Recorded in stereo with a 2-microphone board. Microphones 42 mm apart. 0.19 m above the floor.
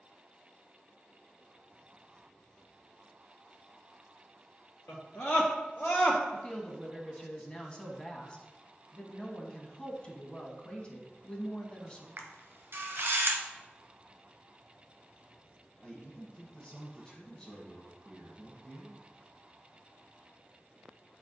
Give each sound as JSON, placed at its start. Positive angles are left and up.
{"t": 4.9, "sound": "a scream", "side_deg": 70, "distance_m": 2.5}
{"t": 6.3, "sound": "a woman speaking", "side_deg": 25, "distance_m": 1.2}
{"t": 12.2, "sound": "a camera shutter", "side_deg": -65, "distance_m": 1.1}
{"t": 15.8, "sound": "a man speaking", "side_deg": 20, "distance_m": 1.3}